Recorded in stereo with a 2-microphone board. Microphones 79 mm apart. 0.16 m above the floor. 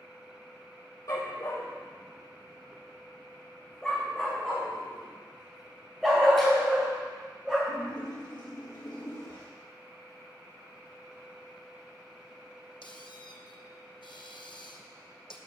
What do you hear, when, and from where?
1.1 s a dog barking: 45° left (ahead or behind), 1.3 m; by 7.6 s 5° right (ahead or behind), 4 m
7.7 s a splash: 65° left (ahead or behind), 2 m
12.8 s a squeak: 90° left, 0.7 m